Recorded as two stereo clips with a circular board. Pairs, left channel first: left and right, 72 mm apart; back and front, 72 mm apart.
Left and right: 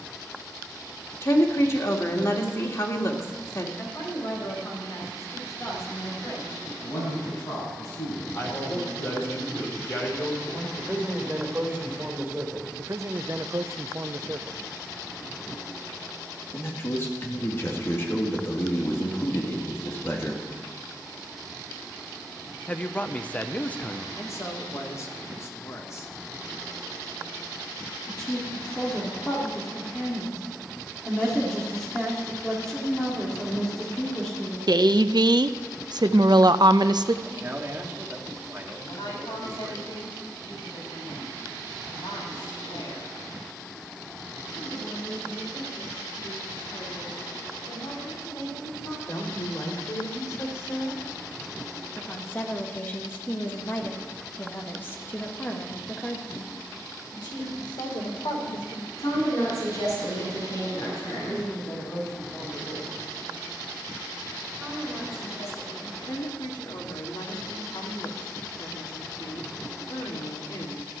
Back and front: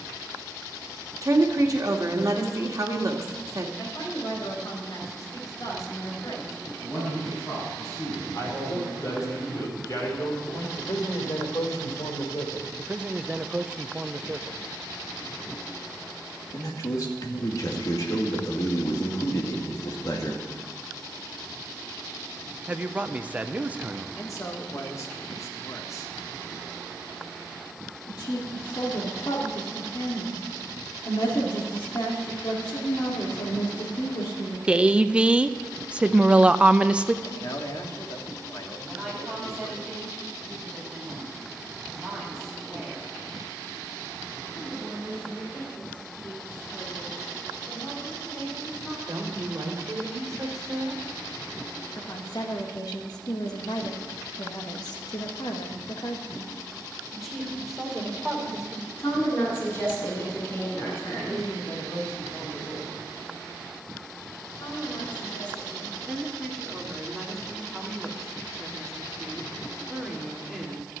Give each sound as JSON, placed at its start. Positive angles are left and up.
{"t": 1.2, "sound": "a woman speaking", "azimuth_deg": 45, "distance_m": 1.9}
{"t": 3.8, "sound": "a woman speaking", "azimuth_deg": 140, "distance_m": 4.5}
{"t": 6.8, "sound": "a man speaking", "azimuth_deg": 110, "distance_m": 7.0}
{"t": 8.3, "sound": "a woman speaking", "azimuth_deg": 145, "distance_m": 4.0}
{"t": 10.8, "sound": "a man speaking", "azimuth_deg": -155, "distance_m": 3.5}
{"t": 12.8, "sound": "a man speaking", "azimuth_deg": -70, "distance_m": 0.6}
{"t": 16.5, "sound": "a man speaking", "azimuth_deg": 145, "distance_m": 2.0}
{"t": 22.7, "sound": "a man speaking", "azimuth_deg": 45, "distance_m": 0.7}
{"t": 24.1, "sound": "a man speaking", "azimuth_deg": 140, "distance_m": 1.4}
{"t": 28.1, "sound": "a woman speaking", "azimuth_deg": 170, "distance_m": 2.0}
{"t": 34.7, "sound": "a woman speaking", "azimuth_deg": -75, "distance_m": 0.6}
{"t": 37.2, "sound": "a man speaking", "azimuth_deg": -150, "distance_m": 1.9}
{"t": 38.8, "sound": "a woman speaking", "azimuth_deg": 90, "distance_m": 7.5}
{"t": 44.5, "sound": "a woman speaking", "azimuth_deg": 115, "distance_m": 2.5}
{"t": 49.1, "sound": "a woman speaking", "azimuth_deg": 55, "distance_m": 2.5}
{"t": 52.0, "sound": "a woman speaking", "azimuth_deg": 150, "distance_m": 1.5}
{"t": 57.1, "sound": "a woman speaking", "azimuth_deg": 90, "distance_m": 3.5}
{"t": 59.0, "sound": "a woman speaking", "azimuth_deg": 115, "distance_m": 7.5}
{"t": 61.2, "sound": "a man speaking", "azimuth_deg": 135, "distance_m": 6.0}
{"t": 64.5, "sound": "a woman speaking", "azimuth_deg": -175, "distance_m": 5.0}
{"t": 66.0, "sound": "a woman speaking", "azimuth_deg": 90, "distance_m": 2.5}